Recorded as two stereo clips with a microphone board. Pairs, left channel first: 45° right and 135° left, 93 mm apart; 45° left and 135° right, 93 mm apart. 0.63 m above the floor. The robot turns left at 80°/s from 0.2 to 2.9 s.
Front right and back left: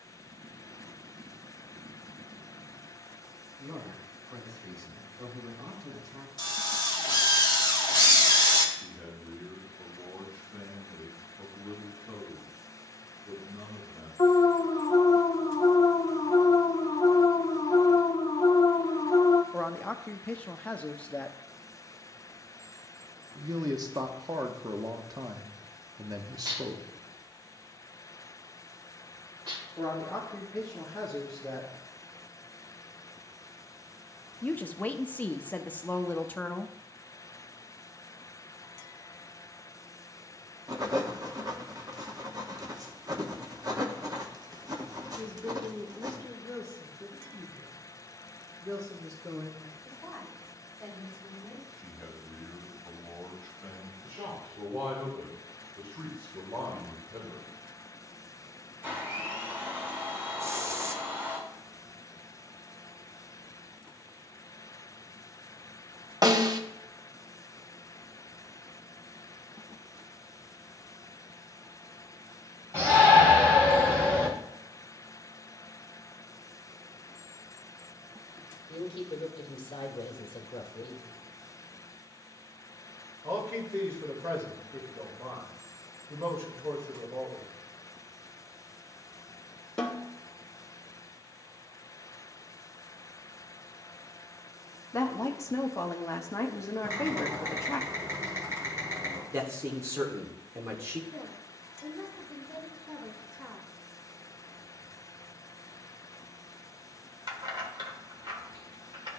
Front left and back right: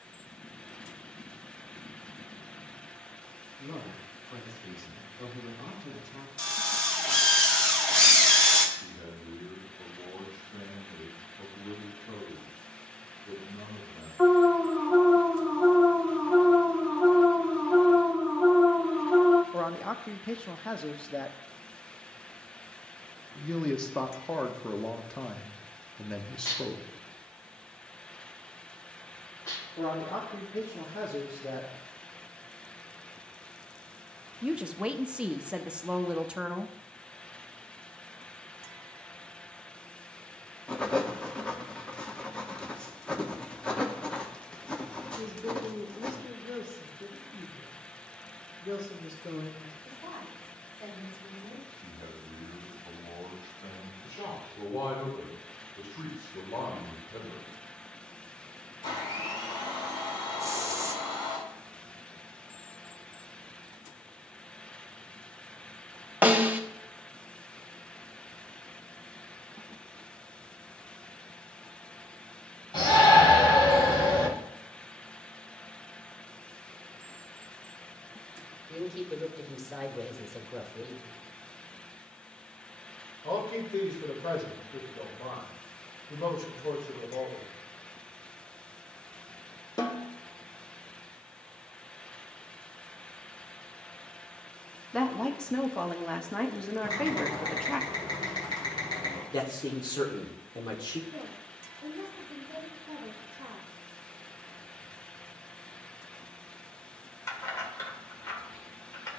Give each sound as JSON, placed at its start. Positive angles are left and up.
{"t": 3.6, "sound": "a man speaking", "azimuth_deg": 85, "distance_m": 3.5}
{"t": 6.4, "sound": "a drill", "azimuth_deg": -30, "distance_m": 1.4}
{"t": 8.8, "sound": "a man speaking", "azimuth_deg": 65, "distance_m": 3.5}
{"t": 14.2, "sound": "an alarm", "azimuth_deg": -50, "distance_m": 0.6}
{"t": 19.5, "sound": "a man speaking", "azimuth_deg": -5, "distance_m": 0.5}
{"t": 23.4, "sound": "a man speaking", "azimuth_deg": 125, "distance_m": 0.8}
{"t": 26.4, "sound": "dishes clattering", "azimuth_deg": 100, "distance_m": 1.9}
{"t": 29.8, "sound": "a man speaking", "azimuth_deg": 35, "distance_m": 1.6}
{"t": 34.4, "sound": "a woman speaking", "azimuth_deg": -80, "distance_m": 0.5}
{"t": 40.7, "sound": "writing", "azimuth_deg": 120, "distance_m": 0.9}
{"t": 45.2, "sound": "a woman speaking", "azimuth_deg": 85, "distance_m": 3.5}
{"t": 49.8, "sound": "a woman speaking", "azimuth_deg": 55, "distance_m": 3.5}
{"t": 51.8, "sound": "a man speaking", "azimuth_deg": 35, "distance_m": 3.0}
{"t": 54.0, "sound": "a man speaking", "azimuth_deg": 80, "distance_m": 2.0}
{"t": 58.8, "sound": "a blender", "azimuth_deg": 70, "distance_m": 2.0}
{"t": 60.4, "sound": "a hiss", "azimuth_deg": -175, "distance_m": 0.7}
{"t": 66.2, "sound": "a snare drum", "azimuth_deg": 160, "distance_m": 0.6}
{"t": 72.7, "sound": "a shout", "azimuth_deg": 75, "distance_m": 4.0}
{"t": 78.7, "sound": "a woman speaking", "azimuth_deg": -40, "distance_m": 1.5}
{"t": 83.2, "sound": "a man speaking", "azimuth_deg": 80, "distance_m": 2.5}
{"t": 89.8, "sound": "a snare drum", "azimuth_deg": 30, "distance_m": 1.4}
{"t": 94.9, "sound": "a woman speaking", "azimuth_deg": -30, "distance_m": 0.8}
{"t": 96.8, "sound": "typing on a keyboard", "azimuth_deg": 80, "distance_m": 2.5}
{"t": 99.3, "sound": "a man speaking", "azimuth_deg": 80, "distance_m": 1.4}
{"t": 101.1, "sound": "a woman speaking", "azimuth_deg": -145, "distance_m": 0.9}
{"t": 107.3, "sound": "keys jangling", "azimuth_deg": 100, "distance_m": 1.3}